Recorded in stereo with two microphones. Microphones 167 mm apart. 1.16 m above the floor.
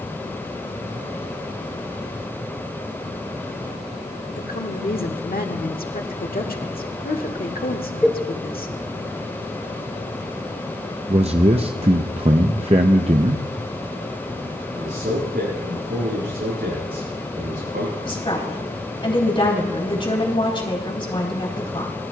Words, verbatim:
The common reason for man and his practical judgments perfectly coincides with this. Was this the plain family dinner? It was so thick and the foliage so dense, it was quite... It was Friday, and in the dining room the German watchmaker was winding up the clock.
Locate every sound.
4.4 s a woman speaking: 65° left (ahead or behind), 1.3 m
8.0 s a cowbell: centre (ahead or behind), 0.8 m
11.1 s a man speaking: 40° right (ahead or behind), 0.6 m
14.7 s a man speaking: 80° right, 7.5 m
18.0 s a woman speaking: 30° left (ahead or behind), 4 m